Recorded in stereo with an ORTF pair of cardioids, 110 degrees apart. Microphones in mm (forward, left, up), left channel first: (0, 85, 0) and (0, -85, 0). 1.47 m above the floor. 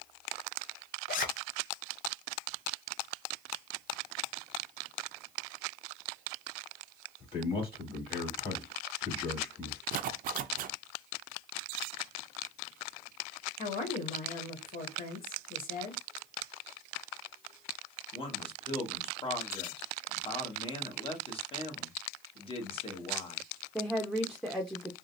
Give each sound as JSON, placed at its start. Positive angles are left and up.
{"t": 1.1, "sound": "a zipper", "azimuth_deg": 55, "distance_m": 0.7}
{"t": 7.2, "sound": "a man speaking", "azimuth_deg": 35, "distance_m": 2.5}
{"t": 9.9, "sound": "a zipper", "azimuth_deg": -55, "distance_m": 0.5}
{"t": 13.6, "sound": "a woman speaking", "azimuth_deg": 60, "distance_m": 1.8}
{"t": 18.1, "sound": "a man speaking", "azimuth_deg": 30, "distance_m": 1.5}
{"t": 23.8, "sound": "a woman speaking", "azimuth_deg": 0, "distance_m": 0.8}